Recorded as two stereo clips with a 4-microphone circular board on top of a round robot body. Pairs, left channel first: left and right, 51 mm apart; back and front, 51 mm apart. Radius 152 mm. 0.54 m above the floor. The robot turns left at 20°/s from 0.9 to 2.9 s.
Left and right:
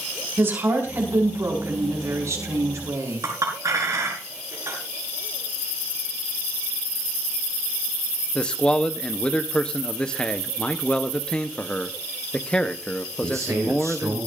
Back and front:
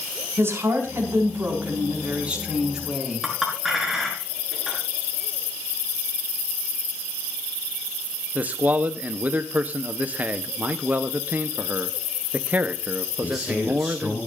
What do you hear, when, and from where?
0.4 s a woman speaking: 45° right, 6 m; by 3.3 s 85° right, 6 m
3.2 s a clink: 90° right, 5.5 m
8.3 s a man speaking: 30° left, 1.1 m
13.2 s a man speaking: 95° right, 7 m